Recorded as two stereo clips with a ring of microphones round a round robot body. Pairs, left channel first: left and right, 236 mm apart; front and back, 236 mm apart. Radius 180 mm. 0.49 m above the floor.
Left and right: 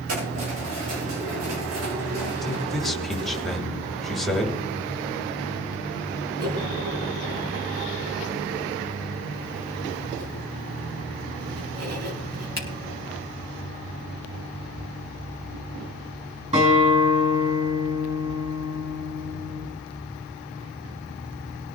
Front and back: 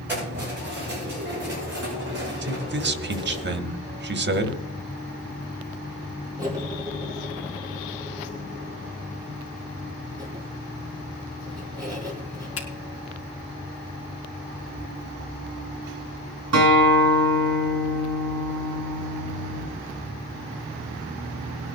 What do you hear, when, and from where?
0.1 s keys jangling: 95° right, 8.5 m; by 3.4 s 105° right, 7.5 m
2.4 s a man speaking: straight behind, 1.5 m
6.4 s cutlery clinking: 85° right, 3.5 m
12.6 s a finger snap: 40° right, 3 m
16.5 s a guitar: 155° right, 5.5 m